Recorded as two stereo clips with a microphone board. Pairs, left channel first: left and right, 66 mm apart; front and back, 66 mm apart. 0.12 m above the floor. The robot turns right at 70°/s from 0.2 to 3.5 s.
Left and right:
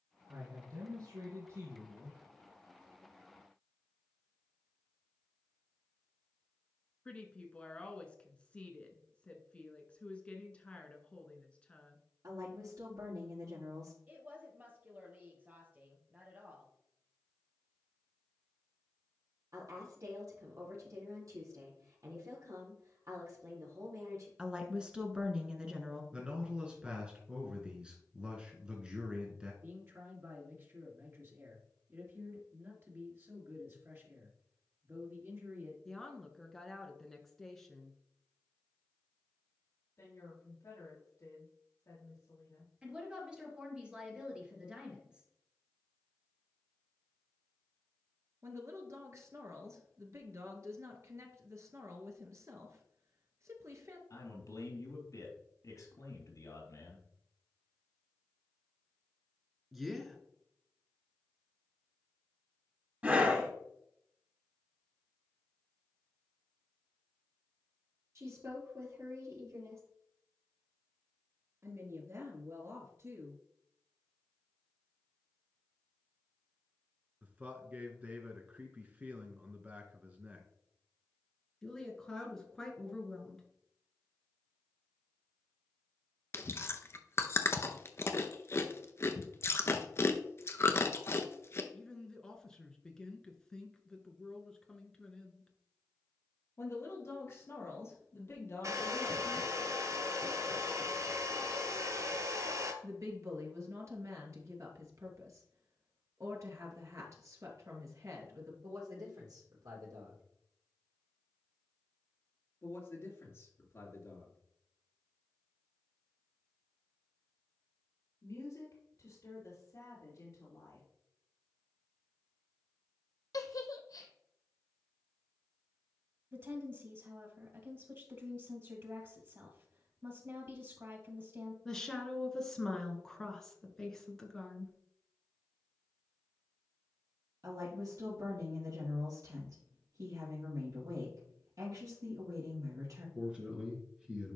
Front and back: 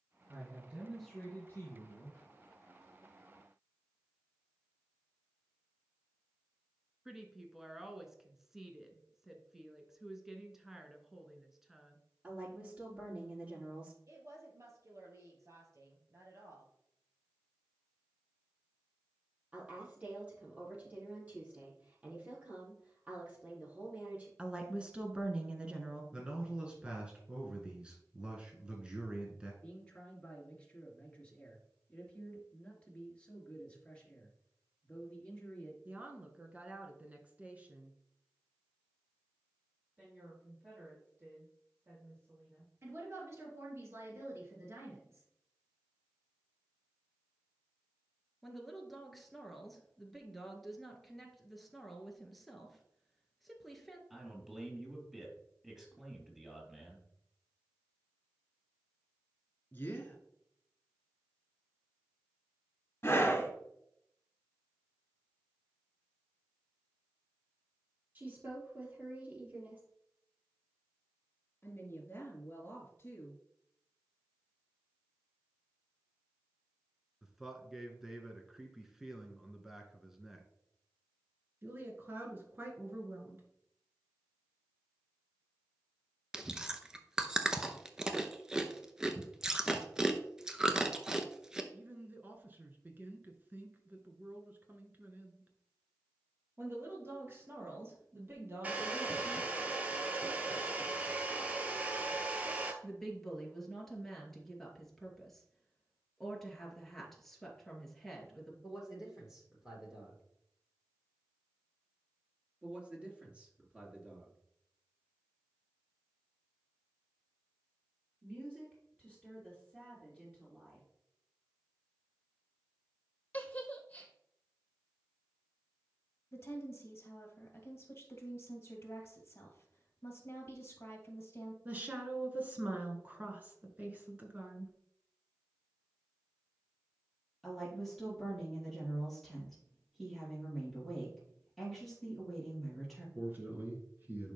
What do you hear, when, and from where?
0.3 s a man speaking: 130° right, 3 m; by 2.2 s 5° left, 3 m
7.0 s a woman speaking: 105° left, 1.1 m
12.2 s a woman speaking: 110° right, 4.5 m
14.1 s a woman speaking: 150° right, 2.5 m
19.5 s a woman speaking: 115° right, 3.5 m
24.4 s a woman speaking: 140° right, 1.2 m
26.1 s a man speaking: 135° right, 1.4 m
29.6 s a man speaking: 65° right, 2.5 m
35.9 s a woman speaking: 170° left, 1.1 m
40.0 s a woman speaking: 125° left, 4 m
42.8 s a woman speaking: 160° right, 2 m
48.4 s a woman speaking: 90° right, 1.5 m
54.1 s a man speaking: 95° left, 3 m
59.7 s a man speaking: 5° right, 1.2 m
63.0 s a scream: 35° right, 2.5 m
68.2 s a woman speaking: 125° right, 3.5 m
71.6 s a woman speaking: 50° right, 3.5 m
77.2 s a man speaking: 105° right, 1.1 m
81.6 s a woman speaking: 165° left, 1.5 m
86.3 s chewing: 105° left, 0.8 m
91.7 s a man speaking: 160° left, 1.2 m
96.6 s a woman speaking: 130° left, 2.5 m
98.6 s a hair dryer: 115° right, 1.0 m
102.8 s a woman speaking: 85° right, 2.5 m
108.6 s a man speaking: 100° right, 4 m
112.6 s a man speaking: 115° left, 2.5 m
118.2 s a woman speaking: 115° left, 3 m
123.3 s a giggle: 70° left, 1.2 m
126.3 s a woman speaking: 45° right, 2.5 m
131.7 s a woman speaking: 165° left, 1.4 m
137.4 s a woman speaking: 90° right, 3.5 m
143.2 s a man speaking: 150° right, 1.9 m